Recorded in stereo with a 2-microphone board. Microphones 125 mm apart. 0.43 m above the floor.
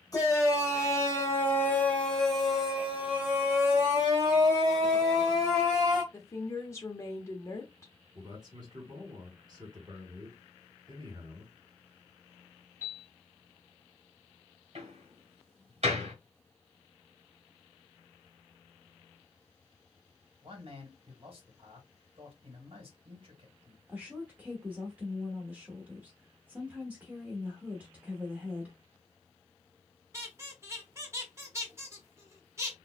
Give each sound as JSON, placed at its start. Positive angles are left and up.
{"t": 0.1, "sound": "a shout", "side_deg": 30, "distance_m": 1.8}
{"t": 6.1, "sound": "a woman speaking", "side_deg": 25, "distance_m": 0.8}
{"t": 8.2, "sound": "a man speaking", "side_deg": -35, "distance_m": 1.6}
{"t": 12.8, "sound": "a piano", "side_deg": -15, "distance_m": 2.0}
{"t": 14.8, "sound": "a door slam", "side_deg": -60, "distance_m": 1.4}
{"t": 20.4, "sound": "a man speaking", "side_deg": -45, "distance_m": 1.8}
{"t": 23.9, "sound": "a woman speaking", "side_deg": -15, "distance_m": 1.1}
{"t": 30.1, "sound": "a squeak", "side_deg": -20, "distance_m": 0.9}